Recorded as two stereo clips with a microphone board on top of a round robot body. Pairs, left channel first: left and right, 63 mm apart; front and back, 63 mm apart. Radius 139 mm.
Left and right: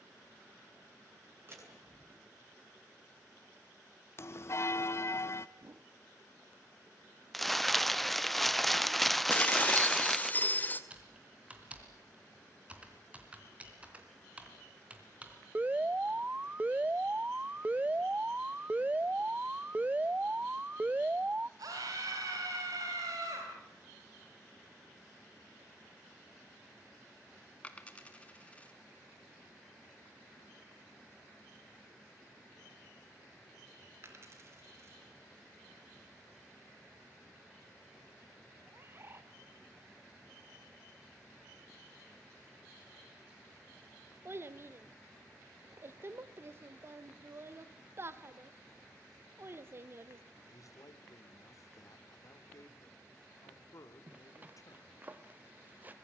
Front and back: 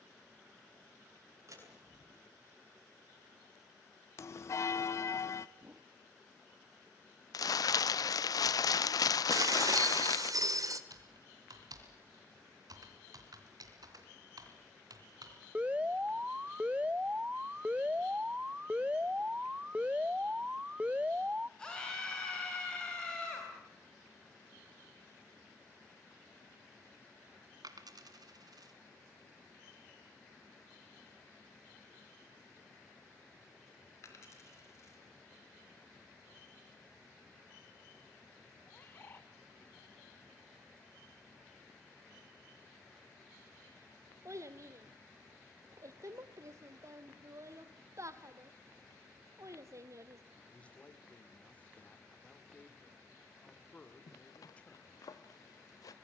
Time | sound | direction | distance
1.5 | a door slam | 145° right | 9 m
4.2 | a bell | 45° left | 0.5 m
5.6 | a whoosh | 120° right | 1.7 m
7.3 | crumpling | straight ahead | 0.6 m
9.3 | dishes clattering | 155° left | 1.6 m
10.9 | typing on a keyboard | 160° right | 3 m
15.6 | an alarm | 130° right | 0.5 m
21.6 | a scream | 80° right | 5 m
27.6 | a dropped coin | 160° left | 1.3 m
34.0 | a dropped coin | 45° right | 4 m
38.6 | a bird | 50° right | 1.7 m
44.2 | a child speaking | 140° right | 1.4 m
50.5 | a man speaking | 65° left | 2.5 m
54.1 | a zipper | 30° right | 1.4 m